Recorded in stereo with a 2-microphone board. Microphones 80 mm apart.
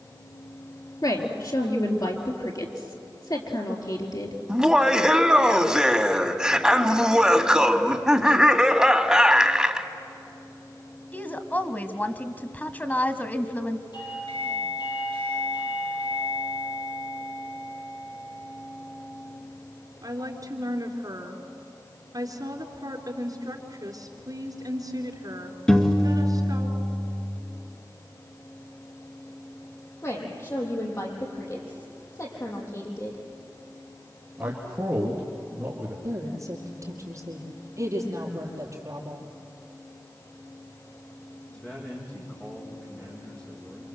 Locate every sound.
1.0 s a woman speaking: 55° left (ahead or behind), 4.5 m
4.5 s laughter: 10° right (ahead or behind), 1.8 m
11.1 s a woman speaking: 20° left (ahead or behind), 1.3 m
13.9 s a doorbell: 70° left (ahead or behind), 9 m
20.0 s a woman speaking: 50° right (ahead or behind), 3.5 m
25.7 s a piano: 10° left (ahead or behind), 2 m
30.0 s a woman speaking: 35° left (ahead or behind), 6.5 m
34.4 s a man speaking: 20° right (ahead or behind), 3 m
36.0 s a woman speaking: 40° right (ahead or behind), 5.5 m
41.5 s a man speaking: 15° left (ahead or behind), 7.5 m